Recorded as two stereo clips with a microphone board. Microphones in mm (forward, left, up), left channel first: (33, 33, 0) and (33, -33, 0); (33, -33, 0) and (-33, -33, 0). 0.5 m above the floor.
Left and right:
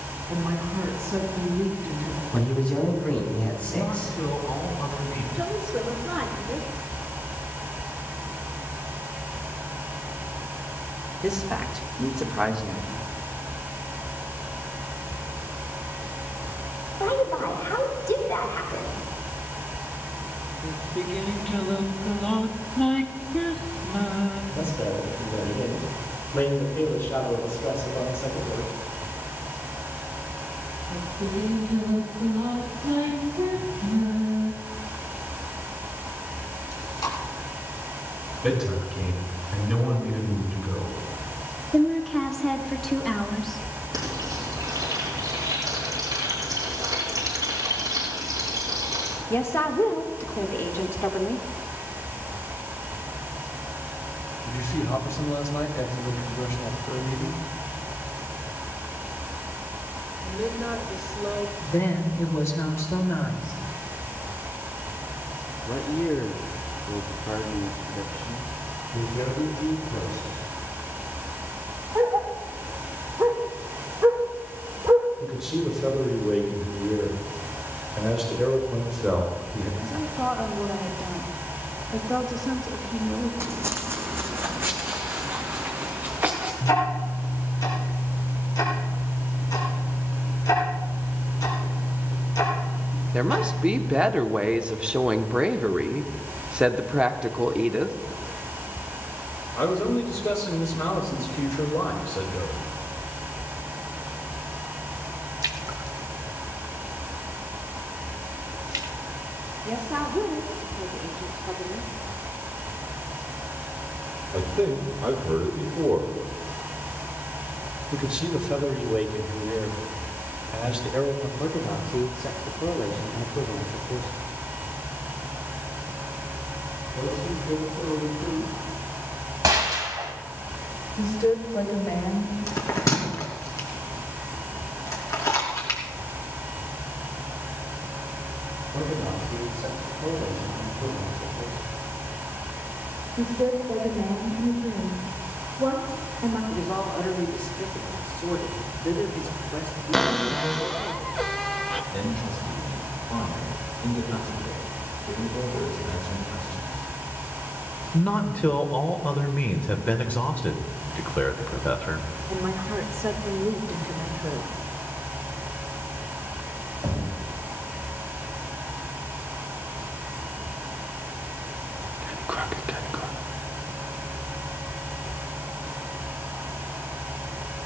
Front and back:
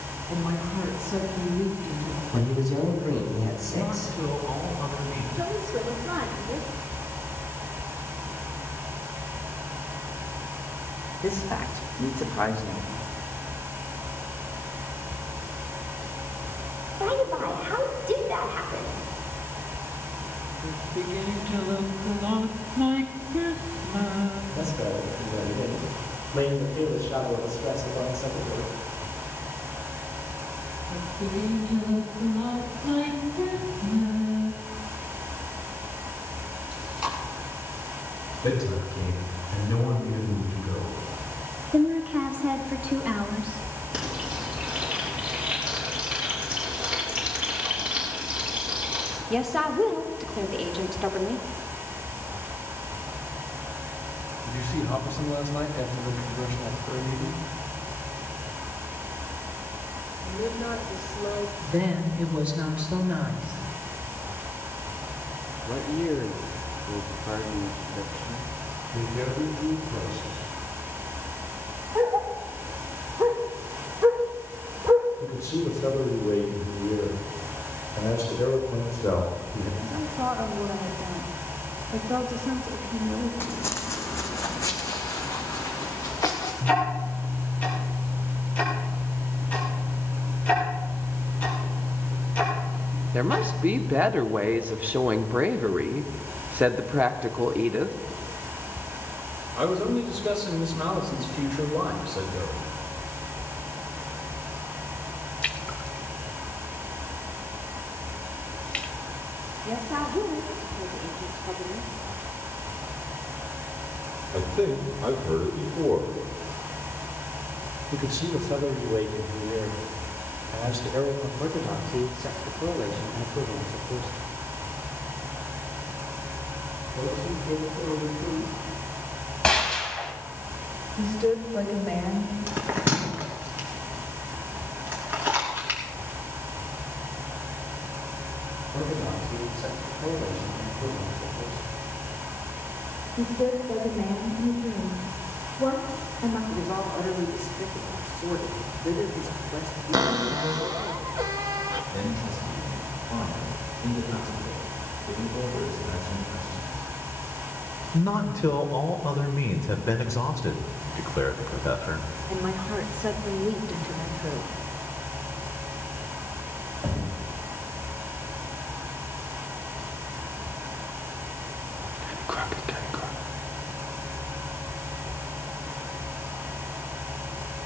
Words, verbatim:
and my heart suddenly leaped into it. When he was young and green, he had six. Not so all other people. Don't so excited. This fact need surprise no one. By the by, how did that happen? It's beginning to look a lot like Christmas. That's better than converted. Laying the feel of shadow of stress above the second word. It's beginning to look a lot like Christmas. Bedtime came, and no one made a move to go. Then we were calves head for two hours. Yes, I will, declared the agent stubbornly. Did you see Hopperson last night after the congressional prayer meeting? Midnight was slow. Then it was not so nice. What year was the cardinal's prediction? Together through crisis. You could see the feathery wake in her rear, and as the aeroplane fell, he had... As I thought on what I had done, I felt a sense of humility. There must be better ways of showing bravery, said the practical Edith. I was only discussing Miss Mallison's future life, said Durham. Yes, I will, declared the agent stubbornly. I think I've heard it before. You could see the feathery wake in her rear, and as the aeroplane... Orthodoxy accepts the correlation and equivalence of forces. Doesn't it tell the truth? He stood like a man. Orthodoxy accepts the correlation and equivalence of forces. He stood like a man in a dream. What am I? It is all utterly despicable, sordid, thither his quest leads. Then Trustee, fired, indefatigable, giving orders and answering questions. Not until all other means have been exhausted, declared the professor. And my heart suddenly leaped into my throat. Danny Crockett, Danny Crockett.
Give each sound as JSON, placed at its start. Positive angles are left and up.
{"t": 0.3, "sound": "a woman speaking", "azimuth_deg": -45, "distance_m": 3.0}
{"t": 2.3, "sound": "a man speaking", "azimuth_deg": 20, "distance_m": 5.5}
{"t": 3.7, "sound": "a man speaking", "azimuth_deg": 55, "distance_m": 3.0}
{"t": 5.3, "sound": "a woman speaking", "azimuth_deg": -150, "distance_m": 1.8}
{"t": 11.2, "sound": "a man speaking", "azimuth_deg": -15, "distance_m": 1.3}
{"t": 16.9, "sound": "a woman speaking", "azimuth_deg": 120, "distance_m": 3.5}
{"t": 20.6, "sound": "singing", "azimuth_deg": 160, "distance_m": 1.3}
{"t": 24.5, "sound": "a man speaking", "azimuth_deg": 40, "distance_m": 5.5}
{"t": 30.9, "sound": "singing", "azimuth_deg": -70, "distance_m": 6.5}
{"t": 36.7, "sound": "chewing", "azimuth_deg": 110, "distance_m": 3.0}
{"t": 38.4, "sound": "a man speaking", "azimuth_deg": -10, "distance_m": 4.5}
{"t": 41.7, "sound": "a woman speaking", "azimuth_deg": 170, "distance_m": 1.3}
{"t": 43.9, "sound": "frying", "azimuth_deg": -105, "distance_m": 6.0}
{"t": 49.3, "sound": "a woman speaking", "azimuth_deg": 95, "distance_m": 1.2}
{"t": 54.5, "sound": "a man speaking", "azimuth_deg": 50, "distance_m": 1.9}
{"t": 60.2, "sound": "a woman speaking", "azimuth_deg": -10, "distance_m": 1.8}
{"t": 61.6, "sound": "a woman speaking", "azimuth_deg": 115, "distance_m": 2.0}
{"t": 65.7, "sound": "a man speaking", "azimuth_deg": 45, "distance_m": 0.9}
{"t": 68.9, "sound": "a man speaking", "azimuth_deg": 90, "distance_m": 5.5}
{"t": 72.0, "sound": "a dog barking", "azimuth_deg": -130, "distance_m": 3.5}
{"t": 75.2, "sound": "a man speaking", "azimuth_deg": -5, "distance_m": 2.5}
{"t": 79.8, "sound": "a woman speaking", "azimuth_deg": -175, "distance_m": 1.4}
{"t": 83.4, "sound": "footsteps", "azimuth_deg": -45, "distance_m": 0.9}
{"t": 86.6, "sound": "ticking", "azimuth_deg": 65, "distance_m": 4.0}
{"t": 93.1, "sound": "a woman speaking", "azimuth_deg": -145, "distance_m": 0.8}
{"t": 99.5, "sound": "a man speaking", "azimuth_deg": 110, "distance_m": 1.9}
{"t": 105.4, "sound": "a splash", "azimuth_deg": -70, "distance_m": 0.7}
{"t": 109.7, "sound": "a woman speaking", "azimuth_deg": -145, "distance_m": 1.1}
{"t": 114.3, "sound": "a man speaking", "azimuth_deg": -110, "distance_m": 1.6}
{"t": 117.9, "sound": "a man speaking", "azimuth_deg": -160, "distance_m": 2.0}
{"t": 121.4, "sound": "a man speaking", "azimuth_deg": 80, "distance_m": 1.2}
{"t": 126.9, "sound": "a man speaking", "azimuth_deg": 20, "distance_m": 6.5}
{"t": 129.4, "sound": "a gunshot", "azimuth_deg": -75, "distance_m": 2.0}
{"t": 131.0, "sound": "a woman speaking", "azimuth_deg": 75, "distance_m": 2.5}
{"t": 132.5, "sound": "a bell", "azimuth_deg": 125, "distance_m": 3.0}
{"t": 138.7, "sound": "a man speaking", "azimuth_deg": -70, "distance_m": 3.0}
{"t": 143.2, "sound": "a woman speaking", "azimuth_deg": -50, "distance_m": 1.7}
{"t": 146.5, "sound": "a man speaking", "azimuth_deg": 35, "distance_m": 1.9}
{"t": 149.9, "sound": "a cupboard door", "azimuth_deg": 175, "distance_m": 0.8}
{"t": 151.9, "sound": "a man speaking", "azimuth_deg": 25, "distance_m": 3.0}
{"t": 157.9, "sound": "a man speaking", "azimuth_deg": 30, "distance_m": 1.3}
{"t": 162.3, "sound": "a woman speaking", "azimuth_deg": -115, "distance_m": 1.3}
{"t": 166.8, "sound": "knocking", "azimuth_deg": -120, "distance_m": 3.0}
{"t": 172.0, "sound": "whispering", "azimuth_deg": -125, "distance_m": 0.8}